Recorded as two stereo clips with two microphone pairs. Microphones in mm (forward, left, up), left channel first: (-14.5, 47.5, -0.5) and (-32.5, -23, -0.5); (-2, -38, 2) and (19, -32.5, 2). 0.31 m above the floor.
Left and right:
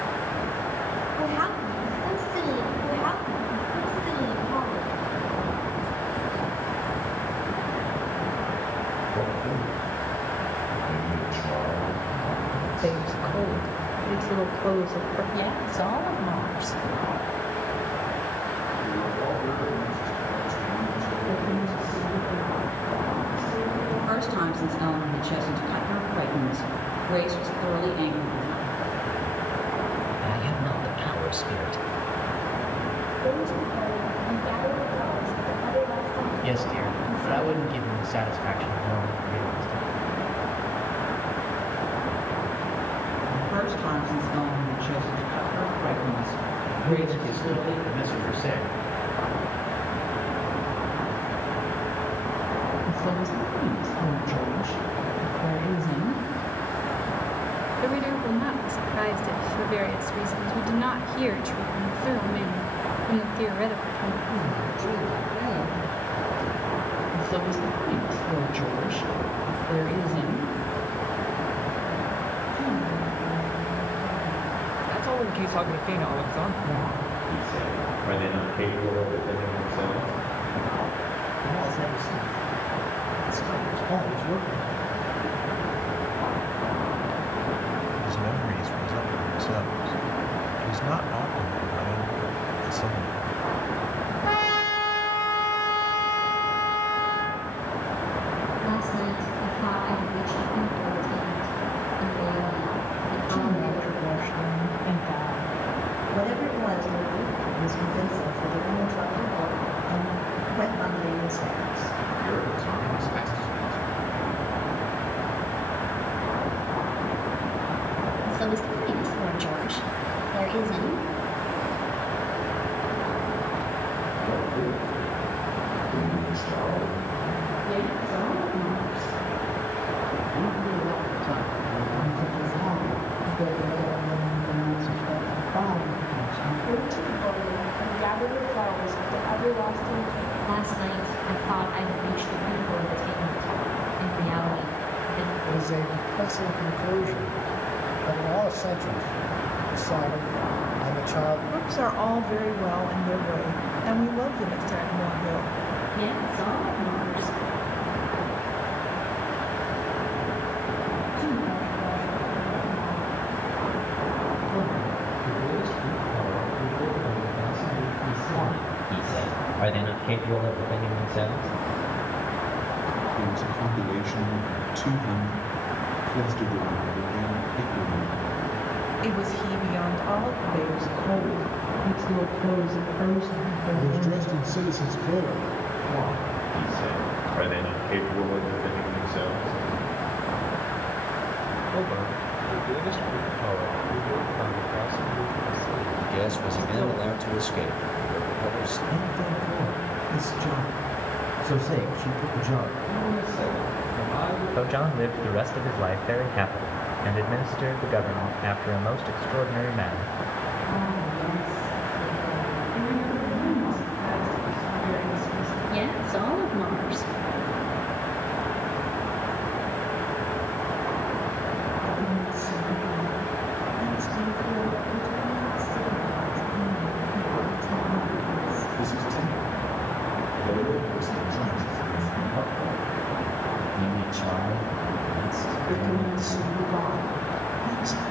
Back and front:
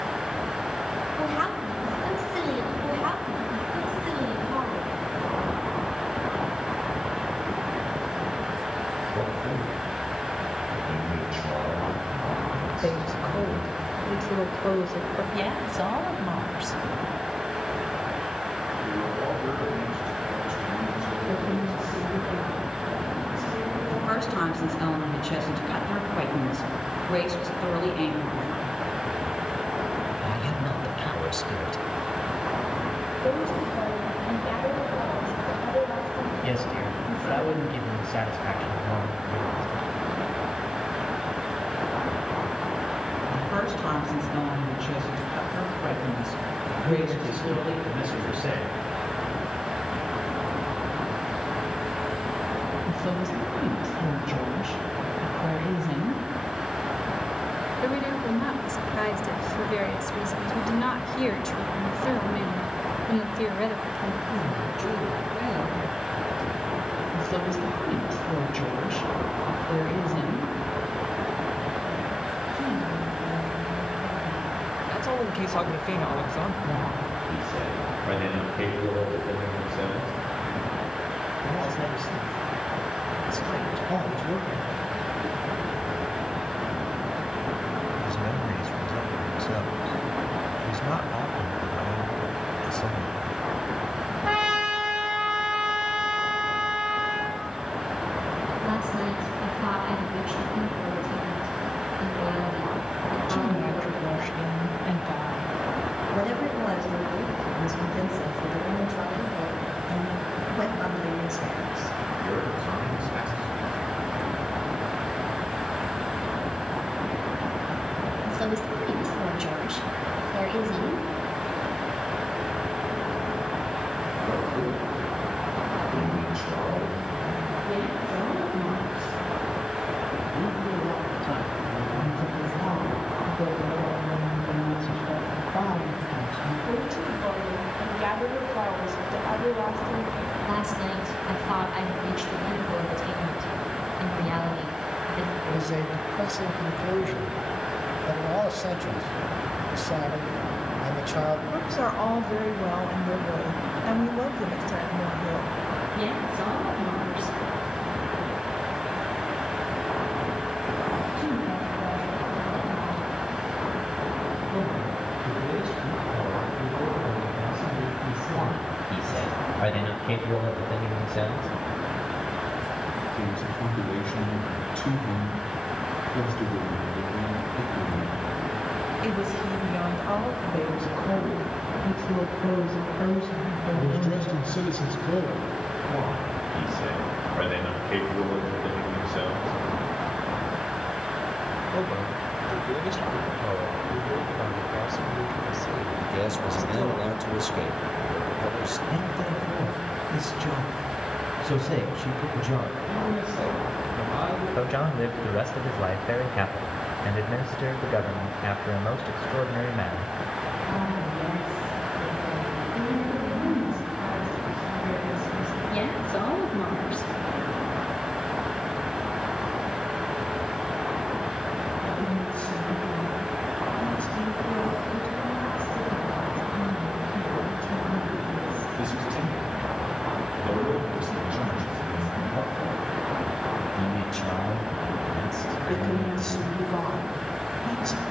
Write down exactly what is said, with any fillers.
We have a feeling, we have a feeling home. It's cold. These little clothes are perfect. Yeah, it's all of Mars. The first time since Eleanor had chosen to cut her acquaintance, Grace was thoroughly angry with her. I have not the power, Spirit. Go to the garden and gather the flowers that the mother left on the Yes, dear, but I wouldn't give him the satisfaction of knowing the real First time since Eleanor had chosen to cut her acquaintance, Grace was thoroughly the messenger said. And so was the point, Lord George. Where is Amy? The reader will not be surprised if, for various reasons, we do not here treat in a thorough manner from the theoretical point of view. And so was the point, Lord George. Where is Amy? That's all in case Agrafena Alexandrovna, he said. Are they not capable of defending themselves? Well, it's never seen. It's time it's always working. His memories present themselves. He's not often reliable to summon them. Last night, I thought I had reached the pinnacle of talent and loyalty and honor. And God. Whatever it was, we was convinced us that it would drop the book and quit humbling the stairs. You're the Tom's fast. And so is the prince, Lord George. Where is he? Well, good. You mean Charles? Yeah, Charles. We really like the time. We took his heart. Go to the garden and gather the flowers of the everlasting king. Last night, I thought I had reached the pinnacle of attainment. In reality, it is a depressing conclusion. But in all essentials, decided, I'm a child. Books are all very well in their way, and we love them at Sandmore Hill. Yeah, it's all of Mars. He said, are they not capable of defending themselves? It was a combination of T V, frustrated and ignorant. It was he beyond all babes cold, its little clothes of frozen. I was dressed in citizen's clothes. Why? He said, are they not capable of defending themselves? Over, the greatest power revealed by the possibility of the sea. The gas was again allowed to escape. This John. So say, she put the John. So John lived the rest of his life very happily, and administered the government after a most extraordinary manner. Yeah, it's all of Mars. The commands of God.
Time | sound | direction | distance
1.2 | a woman speaking | 55° right | 4 m
2.8 | a woman speaking | 15° left | 2.5 m
9.1 | a man speaking | 45° left | 2 m
12.7 | a woman speaking | 155° right | 1.1 m
15.3 | a woman speaking | 90° left | 1.6 m
18.8 | a man speaking | 55° left | 9.5 m
21.3 | a woman speaking | 40° right | 5.5 m
23.9 | a woman speaking | 90° right | 4 m
30.2 | a man speaking | 145° right | 0.9 m
33.2 | a woman speaking | 130° right | 4.5 m
36.4 | a man speaking | 165° left | 1.7 m
43.3 | a woman speaking | 45° right | 4.5 m
46.8 | a man speaking | 10° left | 4 m
52.9 | a woman speaking | 70° left | 1.3 m
57.8 | a woman speaking | 155° right | 1.0 m
64.2 | a man speaking | 70° right | 3.5 m
67.1 | a woman speaking | 160° right | 1.3 m
72.5 | a woman speaking | 45° right | 6.5 m
74.9 | a man speaking | 150° right | 0.9 m
76.7 | a man speaking | 45° right | 4.5 m
81.4 | a man speaking | 135° left | 3.5 m
88.0 | a man speaking | straight behind | 1.1 m
94.2 | a trumpet | 55° left | 2 m
98.6 | a woman speaking | 50° left | 3 m
103.3 | a woman speaking | 130° left | 1.7 m
106.1 | a woman speaking | 50° right | 5.5 m
112.2 | a man speaking | 10° right | 6.5 m
118.2 | a woman speaking | 30° right | 1.9 m
124.2 | a man speaking | 65° left | 8.5 m
127.7 | a woman speaking | 5° right | 7 m
130.3 | a man speaking | 105° right | 5 m
131.9 | a woman speaking | 140° right | 1.8 m
136.7 | a woman speaking | 75° left | 2.5 m
140.5 | a woman speaking | 45° right | 3.5 m
145.4 | a man speaking | 100° left | 1.2 m
151.5 | a woman speaking | straight behind | 0.9 m
155.9 | a woman speaking | 15° left | 6 m
161.2 | a woman speaking | 10° left | 9.5 m
164.5 | a man speaking | 5° left | 3 m
168.3 | a man speaking | 130° left | 1.8 m
173.2 | a man speaking | 165° left | 4 m
179.0 | a woman speaking | 10° right | 1.5 m
180.4 | a woman speaking | straight behind | 1.8 m
183.7 | a man speaking | 145° right | 4.5 m
185.9 | a man speaking | 45° right | 6 m
191.7 | a man speaking | 80° right | 1.2 m
196.0 | a man speaking | 30° left | 0.9 m
198.9 | a man speaking | 60° right | 2.5 m
202.9 | a man speaking | 20° left | 3 m
204.6 | a man speaking | straight behind | 1.0 m
210.6 | a woman speaking | 45° left | 8.5 m
212.8 | a woman speaking | 25° right | 7.5 m
215.7 | a woman speaking | straight behind | 4.5 m
221.8 | a woman speaking | 155° right | 7 m
228.8 | a man speaking | 35° left | 9 m
232.3 | a man speaking | 100° right | 1.9 m
235.7 | a woman speaking | 110° right | 3 m